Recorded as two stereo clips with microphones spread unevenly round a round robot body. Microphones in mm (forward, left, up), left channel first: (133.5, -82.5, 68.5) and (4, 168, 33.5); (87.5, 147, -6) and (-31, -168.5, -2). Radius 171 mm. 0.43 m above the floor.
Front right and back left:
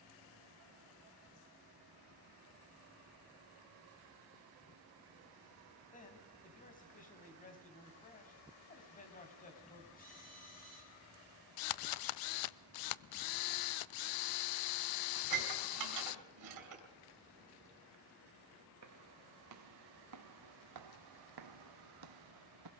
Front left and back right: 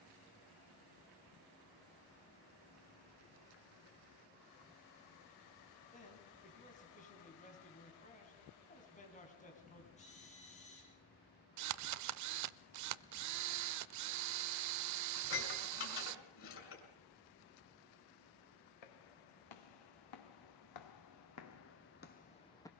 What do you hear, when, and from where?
5.9 s a man speaking: straight ahead, 4.5 m
10.0 s a drill: straight ahead, 7.5 m
11.6 s a drill: 70° right, 0.5 m
15.2 s dishes clattering: 125° left, 3 m
18.8 s footsteps: 85° left, 2 m; by 22.7 s 150° left, 1.1 m